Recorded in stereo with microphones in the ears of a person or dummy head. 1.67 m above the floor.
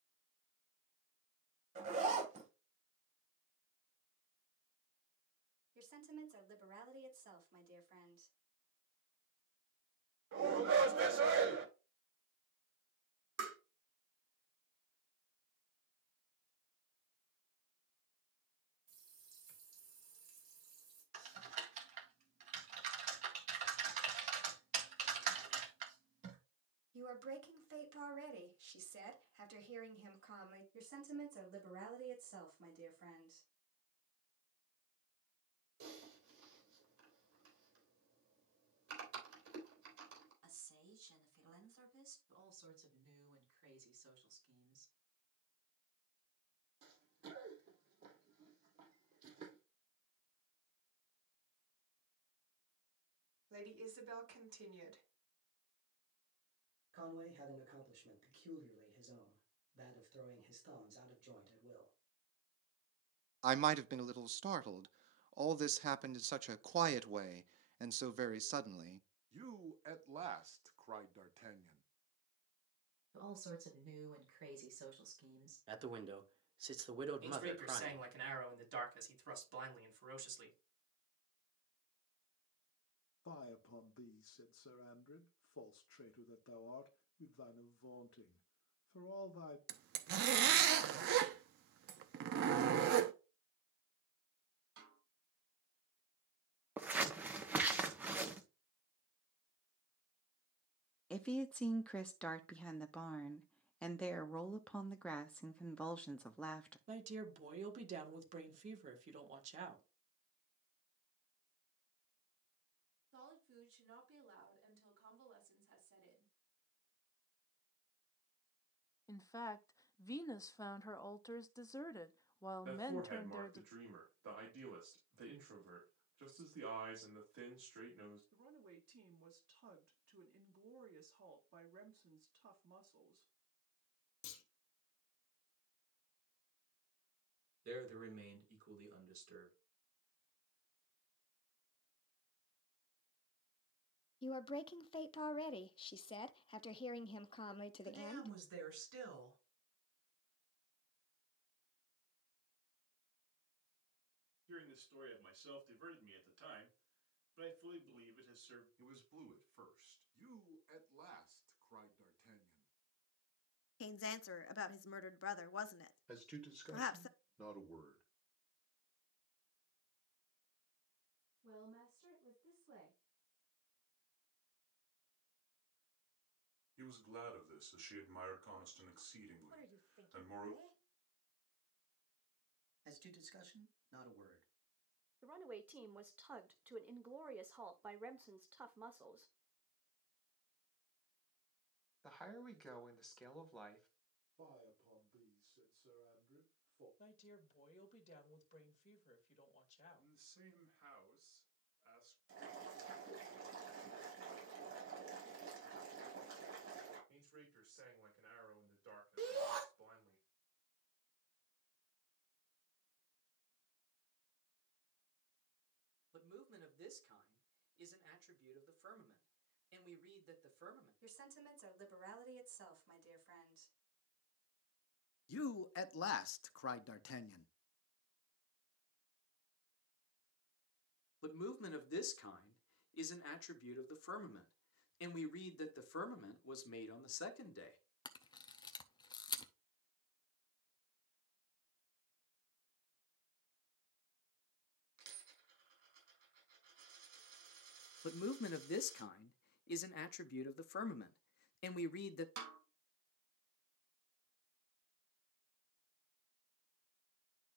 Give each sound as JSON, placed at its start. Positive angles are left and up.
{"t": 1.8, "sound": "a zipper", "side_deg": -35, "distance_m": 2.0}
{"t": 5.8, "sound": "a woman speaking", "side_deg": -45, "distance_m": 3.0}
{"t": 10.3, "sound": "a shout", "side_deg": -85, "distance_m": 3.0}
{"t": 13.4, "sound": "tapping", "side_deg": -80, "distance_m": 3.0}
{"t": 18.9, "sound": "a running tap", "side_deg": -55, "distance_m": 4.0}
{"t": 21.1, "sound": "typing on a keyboard", "side_deg": -40, "distance_m": 1.7}
{"t": 26.9, "sound": "a woman speaking", "side_deg": -60, "distance_m": 3.0}
{"t": 30.7, "sound": "a woman speaking", "side_deg": -85, "distance_m": 3.0}
{"t": 35.8, "sound": "typing on a keyboard", "side_deg": -75, "distance_m": 3.5}
{"t": 40.4, "sound": "a woman speaking", "side_deg": -75, "distance_m": 5.0}
{"t": 42.3, "sound": "a woman speaking", "side_deg": -60, "distance_m": 5.5}
{"t": 46.8, "sound": "running footsteps", "side_deg": -60, "distance_m": 4.0}
{"t": 53.5, "sound": "a woman speaking", "side_deg": -55, "distance_m": 5.5}
{"t": 56.9, "sound": "a man speaking", "side_deg": -50, "distance_m": 5.5}
{"t": 63.4, "sound": "a man speaking", "side_deg": -40, "distance_m": 0.6}
{"t": 69.3, "sound": "a man speaking", "side_deg": -45, "distance_m": 0.9}
{"t": 73.1, "sound": "a woman speaking", "side_deg": -75, "distance_m": 2.0}
{"t": 75.7, "sound": "a man speaking", "side_deg": -25, "distance_m": 1.3}
{"t": 77.2, "sound": "a man speaking", "side_deg": -65, "distance_m": 4.5}
{"t": 83.2, "sound": "a man speaking", "side_deg": 70, "distance_m": 0.8}
{"t": 89.7, "sound": "a zipper", "side_deg": -60, "distance_m": 0.9}
{"t": 94.8, "sound": "a snare drum", "side_deg": -65, "distance_m": 5.0}
{"t": 96.8, "sound": "scissors", "side_deg": -15, "distance_m": 1.0}
{"t": 101.1, "sound": "a woman speaking", "side_deg": 10, "distance_m": 0.6}
{"t": 106.9, "sound": "a woman speaking", "side_deg": -35, "distance_m": 1.6}
{"t": 113.1, "sound": "a woman speaking", "side_deg": -70, "distance_m": 4.0}
{"t": 119.1, "sound": "a woman speaking", "side_deg": 20, "distance_m": 0.5}
{"t": 122.7, "sound": "a man speaking", "side_deg": -80, "distance_m": 3.0}
{"t": 128.3, "sound": "a woman speaking", "side_deg": -70, "distance_m": 1.9}
{"t": 134.2, "sound": "a clunk", "side_deg": 70, "distance_m": 1.3}
{"t": 137.7, "sound": "a man speaking", "side_deg": -50, "distance_m": 6.0}
{"t": 144.2, "sound": "a woman speaking", "side_deg": 35, "distance_m": 0.6}
{"t": 147.8, "sound": "a woman speaking", "side_deg": -80, "distance_m": 6.0}
{"t": 154.5, "sound": "a man speaking", "side_deg": -60, "distance_m": 5.5}
{"t": 158.8, "sound": "a man speaking", "side_deg": -85, "distance_m": 3.0}
{"t": 160.1, "sound": "a man speaking", "side_deg": -65, "distance_m": 2.5}
{"t": 163.8, "sound": "a woman speaking", "side_deg": 75, "distance_m": 0.6}
{"t": 166.1, "sound": "a man speaking", "side_deg": -5, "distance_m": 1.6}
{"t": 171.4, "sound": "a woman speaking", "side_deg": -60, "distance_m": 4.0}
{"t": 176.8, "sound": "a man speaking", "side_deg": -80, "distance_m": 4.0}
{"t": 179.5, "sound": "a woman speaking", "side_deg": -75, "distance_m": 2.5}
{"t": 182.8, "sound": "a man speaking", "side_deg": -70, "distance_m": 2.5}
{"t": 185.2, "sound": "a woman speaking", "side_deg": -15, "distance_m": 1.1}
{"t": 192.0, "sound": "a man speaking", "side_deg": -5, "distance_m": 1.7}
{"t": 194.4, "sound": "a man speaking", "side_deg": -55, "distance_m": 3.0}
{"t": 197.0, "sound": "a woman speaking", "side_deg": 45, "distance_m": 2.0}
{"t": 200.0, "sound": "a man speaking", "side_deg": -75, "distance_m": 5.5}
{"t": 202.3, "sound": "boiling", "side_deg": -75, "distance_m": 5.5}
{"t": 207.1, "sound": "a man speaking", "side_deg": -85, "distance_m": 2.5}
{"t": 209.2, "sound": "a shout", "side_deg": -55, "distance_m": 1.4}
{"t": 216.1, "sound": "a man speaking", "side_deg": -55, "distance_m": 3.0}
{"t": 221.0, "sound": "a woman speaking", "side_deg": -85, "distance_m": 3.5}
{"t": 225.3, "sound": "a man speaking", "side_deg": 70, "distance_m": 0.6}
{"t": 231.2, "sound": "a man speaking", "side_deg": 80, "distance_m": 1.3}
{"t": 238.1, "sound": "a camera shutter", "side_deg": 20, "distance_m": 0.5}
{"t": 245.0, "sound": "a dropped coin", "side_deg": -45, "distance_m": 6.0}
{"t": 248.0, "sound": "a man speaking", "side_deg": 55, "distance_m": 0.5}
{"t": 252.4, "sound": "a snare drum", "side_deg": -65, "distance_m": 2.0}